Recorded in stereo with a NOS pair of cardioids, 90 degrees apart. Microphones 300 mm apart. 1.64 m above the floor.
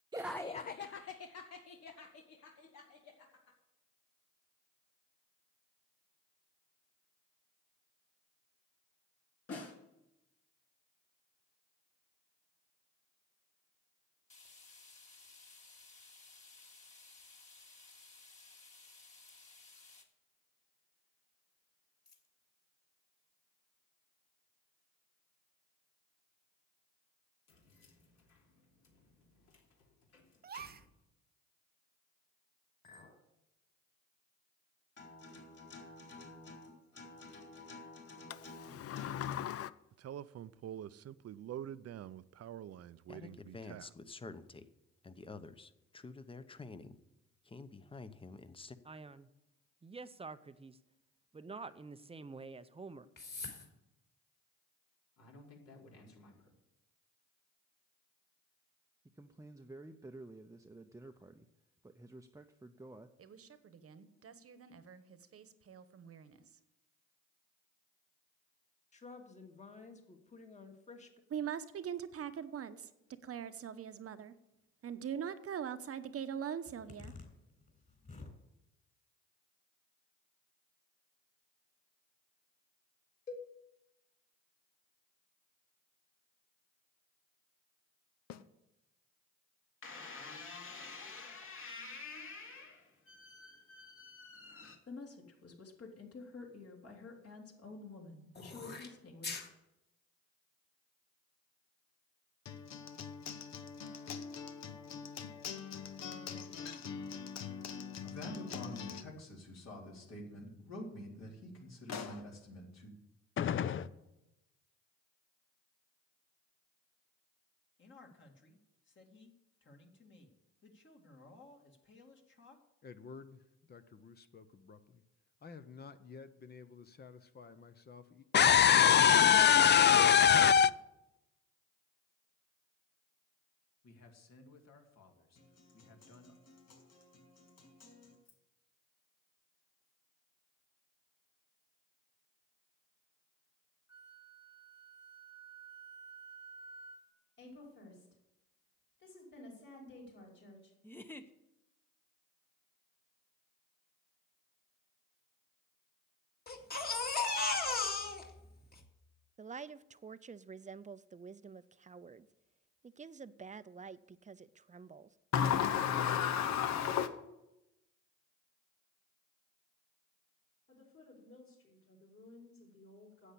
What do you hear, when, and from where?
0.1 s laughter: 15° right, 0.6 m; by 3.6 s 75° left, 3 m
9.5 s a snare drum: 60° left, 5 m
14.3 s frying: 25° left, 3 m
22.1 s a dropped coin: 35° left, 3.5 m
27.5 s keys jangling: 65° left, 3 m
30.4 s a gasp: 35° right, 0.6 m
32.8 s a clink: 30° left, 4 m
35.0 s a guitar: 40° left, 5.5 m
38.3 s a sliding door: 55° left, 0.5 m
39.9 s a man speaking: 60° right, 0.6 m
43.1 s a man speaking: 20° left, 0.9 m
48.9 s a man speaking: 20° right, 0.6 m
53.2 s a whoosh: 35° left, 3.5 m
55.2 s a man speaking: 70° left, 4.5 m
59.0 s a man speaking: 10° right, 0.7 m
63.2 s a woman speaking: 50° right, 1.2 m
68.9 s a woman speaking: 25° left, 1.8 m
71.3 s a woman speaking: 55° right, 1.0 m
76.7 s a zipper: 30° left, 4 m
83.3 s a cowbell: 35° left, 3.5 m
88.3 s a snare drum: 65° left, 0.8 m
89.8 s a squeak: 50° left, 2 m
94.9 s a woman speaking: 55° left, 3.5 m
98.3 s throat clearing: 35° left, 2.5 m
102.5 s a guitar: 65° left, 1.1 m
108.0 s a man speaking: 65° left, 4 m
111.9 s a pop: 65° left, 1.6 m
113.4 s a gunshot: 45° left, 0.6 m
117.8 s a man speaking: 40° left, 2.5 m
122.8 s a man speaking: 35° left, 0.8 m
128.3 s a scream: 35° left, 0.5 m
133.8 s a man speaking: 65° left, 2.5 m
135.3 s a guitar: 70° left, 5 m
138.2 s keys jangling: 55° left, 4.5 m
143.9 s a flute: 45° left, 3 m
147.4 s a woman speaking: 40° left, 5 m
150.8 s a giggle: 5° left, 0.9 m
156.5 s a baby crying: 35° left, 2 m
159.4 s a woman speaking: 25° right, 0.6 m
165.3 s a sliding door: 65° left, 1.0 m
170.7 s a woman speaking: 45° left, 4.5 m